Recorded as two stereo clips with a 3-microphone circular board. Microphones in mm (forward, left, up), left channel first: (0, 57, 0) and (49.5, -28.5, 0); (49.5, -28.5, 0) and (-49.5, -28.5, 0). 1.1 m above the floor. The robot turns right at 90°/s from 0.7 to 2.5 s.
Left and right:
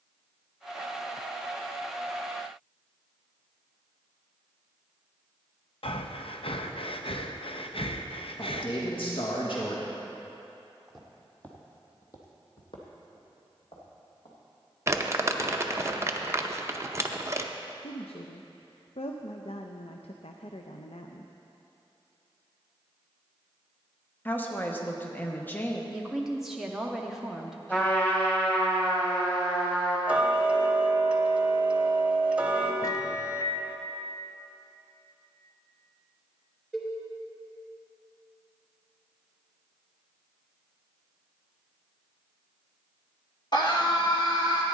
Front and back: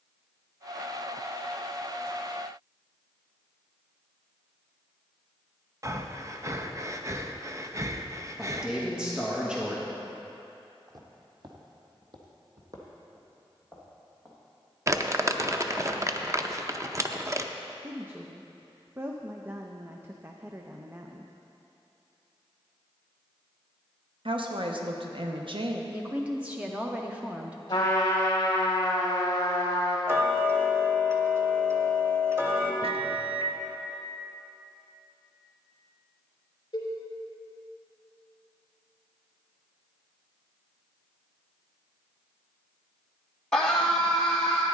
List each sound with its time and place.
5.8 s breathing: 125° left, 0.5 m
8.4 s a man speaking: 100° left, 1.5 m
10.9 s footsteps: 150° right, 1.8 m; by 14.4 s 115° left, 3 m
14.9 s crumpling: 120° right, 0.6 m
17.8 s a woman speaking: 115° left, 0.6 m
24.2 s a woman speaking: 175° right, 0.8 m
25.9 s a woman speaking: 140° right, 0.7 m
27.7 s a trumpet: 45° left, 3 m
30.1 s ticking: 130° right, 1.1 m
32.8 s a microwave: 170° left, 0.6 m
36.7 s a cowbell: 35° left, 3.5 m
43.5 s a scream: 80° left, 2.5 m